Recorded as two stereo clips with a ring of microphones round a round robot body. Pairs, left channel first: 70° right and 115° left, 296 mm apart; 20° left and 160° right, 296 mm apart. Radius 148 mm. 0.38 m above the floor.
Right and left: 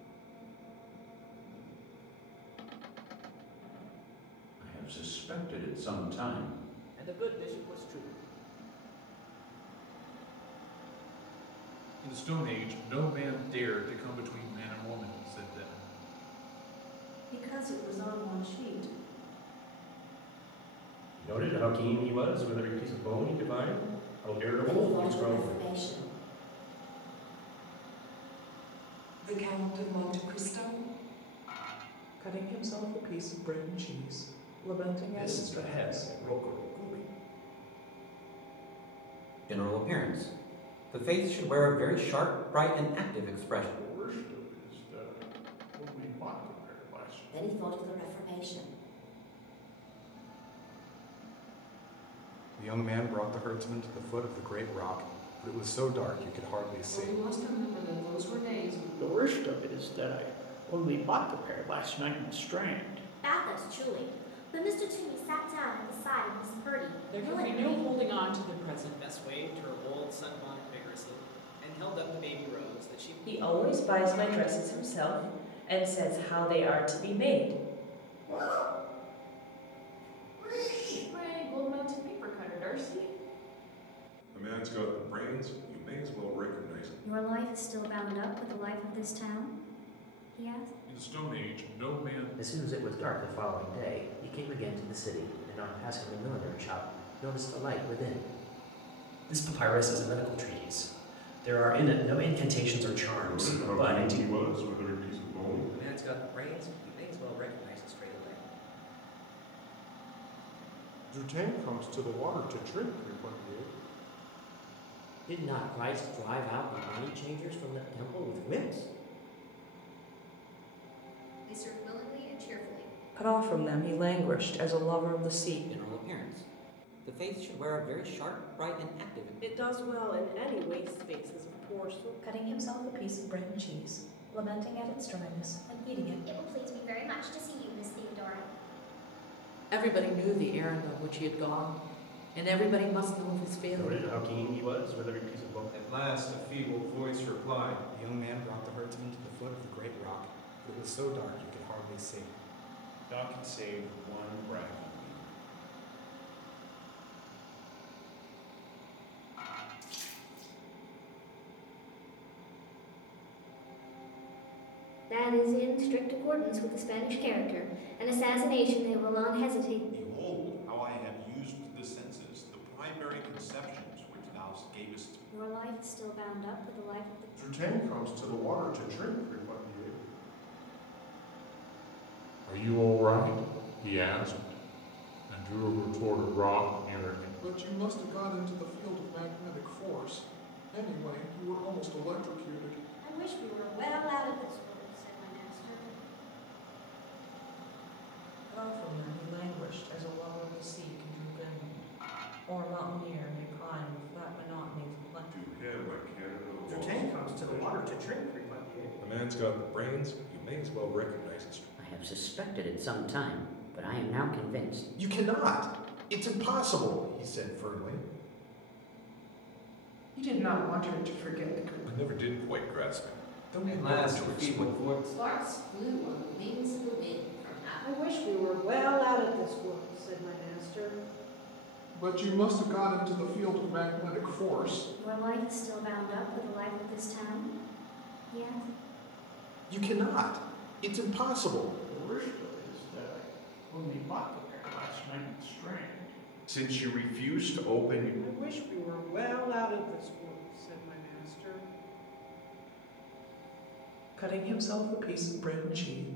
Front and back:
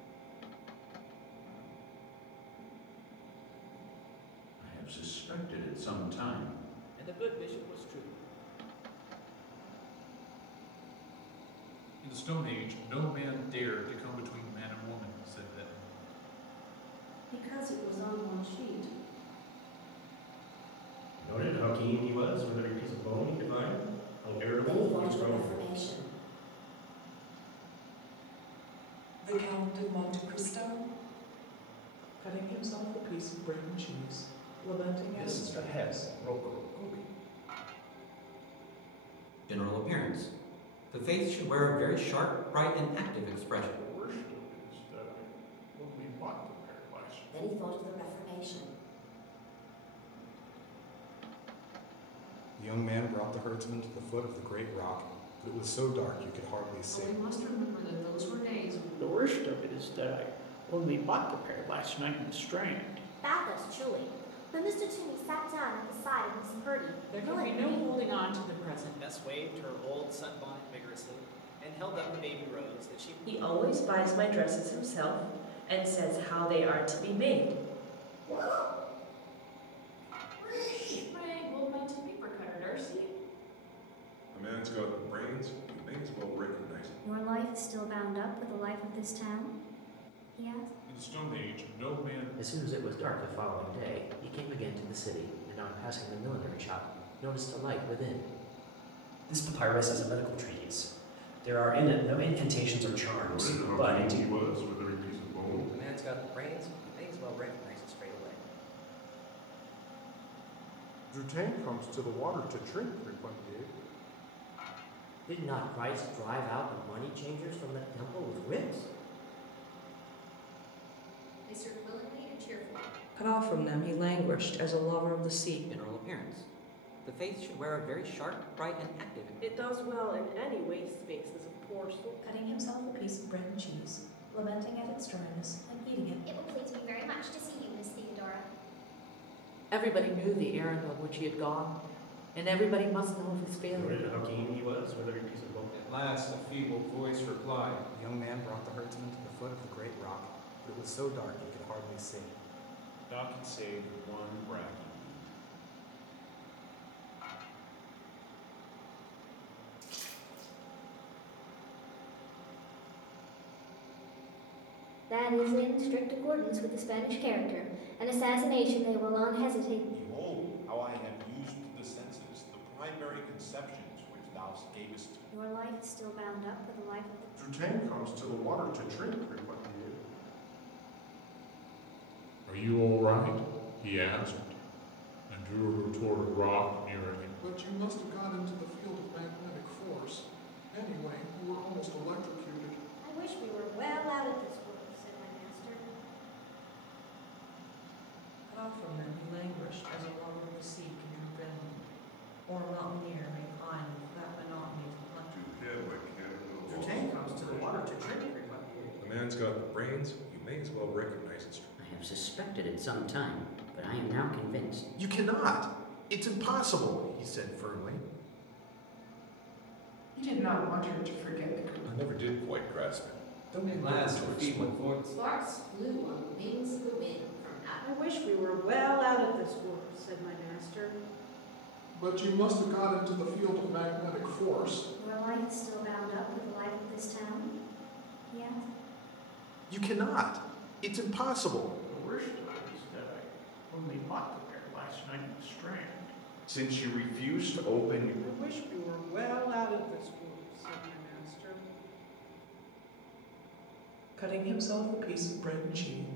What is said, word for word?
I have suspected it some time. And the good bishop was true. In the Stone Age, no man dared to come between man and woman, said Denton. Because it was on one sheet. Noted how keen he was with every piece of bone he divided, how irritable he was growing. The Count of Monte Cristo, cutting himself a piece of bread and cheese, lamenting as instructions. General appearance. The face should wear a very sharp, bright, and active expression. The worst of it is that I only mocked the paralyzed. Then he thought of the Reformation. The young man brought the herdsman to the foot of the great rock, but it was so dark you could hardly see. Well, we must remember that those were days. The worst of it is that I only bought the pair last night in the Strand. Bathurst, truly. When Mister Toomey sat down at the side of Miss Purdy, there could be no holding on to the present. Bess waved her old sunbonnet vigorously and held up the baby rose that she... He always buys my dresses himself and says how they are to be made. Right, well, melted paper cutter, Darcy. A man's got the brains, you may as well recognize it. Your life is still bound up with the life of this town? He asked. In the Stone Age, no man... As soon as it was dark the following day, he came again to the city, and on passing the millinery shop, noticed a light within. This papyrus is a medical treatise. There are in it no incantations or charms, well, but it he was with every piece of bone. The man's got the brains, you may as well recognize it straight away. Dutain comes to the water to drink, replied Gabe. Did not Christ drive out the money changers from the temple with whips? They served willingly and cheerfully. Cut off from them, he languished as a lover of the sea. General appearance. The face should wear a very sharp, bright, and active. It does well in any waste spaces, of course. Cutting himself a piece of bread and cheese, lamenting at its dryness, and eating it. It will please me very much to see you, Miss Theodora. Everybody knew the errand on which he had gone, and everybody must know of his failure. Noted how keen he was with every piece of bone. At last, a feeble voice replied. The young man brought the herdsman to the foot of the great rock. It was so dark you could hardly see. Doc had saved one bracken. That is in strict accordance with the Spanish character. An assassination they will not hesitate. Behold, how I have used the senses, the primary conceptions which thou gavest. Your life is still bound up with the life of the... Dutain comes to the water to drink, replied Gabe. Are you all right? He asked, and drew over toward a rock near him. But you must have got into the field of magnetic force. Anyway, you were almost electrocuted. I wish we were well out of this world, said my master. Cut off from them, he languished as a lover of the sea can droop in, or a mountaineer may climb with that monotony of plenty. To him, I can't know. Dutain comes to the water to drink, replied Gabe. The man's got the brains, you may as well recognize it. I have suspected it some time, but I am now convinced. You cannot. It's impossible, he said firmly. He did not want her to forget the group. I never did quite grasp it. Don't get last to explain. Sparks flew on the wings of the wind from out. I wish we were well out of this world, said my master. But you must have got into the field of magnetic force. Your life is still bound up with the life of this town? Yes? You cannot. It's impossible. The worst of it is that I only bought the pair last night in the Strand. Since you refused to open... I wish we were well out of this world, said my master. Cutting himself a piece of bread and cheese.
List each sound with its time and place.
4.6 s a man speaking: 35° left, 2 m
7.0 s a man speaking: 50° left, 0.9 m
12.0 s a man speaking: 65° left, 2.0 m
17.3 s a woman speaking: 35° right, 2.5 m
21.2 s a man speaking: 20° left, 1.7 m
24.6 s a woman speaking: 105° right, 1.7 m
29.2 s a woman speaking: 155° left, 3 m
32.2 s a woman speaking: 5° right, 1.1 m
35.1 s a man speaking: 65° right, 1.6 m
39.5 s a man speaking: 15° left, 1.7 m
43.8 s a man speaking: 160° left, 1.4 m
47.3 s a woman speaking: 30° right, 1.7 m
52.6 s a man speaking: 15° left, 0.8 m
56.9 s a woman speaking: 15° left, 3 m
59.0 s a man speaking: 160° left, 0.9 m
63.2 s a woman speaking: 85° right, 0.9 m
67.1 s a woman speaking: 145° left, 1.4 m
69.0 s a man speaking: 65° right, 1.4 m
73.3 s a woman speaking: 120° right, 1.9 m
78.3 s a zipper: 90° right, 3 m
80.4 s a woman speaking: 40° left, 2.5 m
84.3 s a man speaking: 160° left, 2 m
87.0 s a woman speaking: 115° right, 1.2 m
90.9 s a man speaking: 35° right, 1.6 m
92.4 s a man speaking: 135° right, 0.9 m
99.3 s a man speaking: 145° left, 2 m
103.2 s a man speaking: 25° left, 3 m
105.7 s a man speaking: 70° right, 1.4 m
111.1 s a man speaking: 90° left, 0.8 m
115.3 s a man speaking: 50° right, 0.9 m
121.5 s a woman speaking: 25° right, 2.5 m
123.2 s a woman speaking: 10° left, 0.8 m
125.7 s a man speaking: 105° left, 0.8 m
129.4 s a woman speaking: 80° right, 1.1 m
132.2 s a woman speaking: 15° left, 1.3 m
136.3 s a woman speaking: 165° left, 2.5 m
139.7 s a woman speaking: 60° right, 1.0 m
143.7 s a man speaking: 165° right, 1.6 m
145.7 s a man speaking: 80° left, 1.6 m
147.9 s a man speaking: 90° left, 0.8 m
153.1 s a man speaking: 75° left, 1.2 m
159.8 s a splash: 125° right, 3 m
165.1 s a woman speaking: 95° right, 1.2 m
169.9 s a man speaking: 130° left, 1.4 m
175.3 s a woman speaking: 120° right, 0.9 m
177.4 s a man speaking: 125° right, 2.5 m
182.5 s a man speaking: 5° right, 1.0 m
187.4 s a woman speaking: 5° right, 1.3 m
193.0 s a woman speaking: 75° right, 3 m
198.5 s a woman speaking: straight ahead, 1.6 m
205.3 s a man speaking: 10° right, 2.5 m
206.7 s a man speaking: 25° right, 3 m
209.0 s a man speaking: 10° right, 1.1 m
211.8 s a man speaking: 30° left, 1.1 m
215.0 s a man speaking: 175° left, 1.2 m
220.2 s a woman speaking: 20° left, 3.5 m
221.9 s a man speaking: 85° right, 1.3 m
223.7 s a man speaking: 95° right, 2.5 m
225.0 s a woman speaking: 100° right, 3 m
227.8 s a woman speaking: 175° right, 1.0 m
231.9 s a woman speaking: 155° right, 1.9 m
235.0 s a woman speaking: 30° right, 2.5 m
239.7 s a man speaking: 110° left, 0.8 m
241.9 s a man speaking: 10° left, 2.5 m
246.5 s a man speaking: 45° right, 1.4 m
248.2 s a woman speaking: 115° right, 1.4 m
254.2 s a woman speaking: 105° right, 1.7 m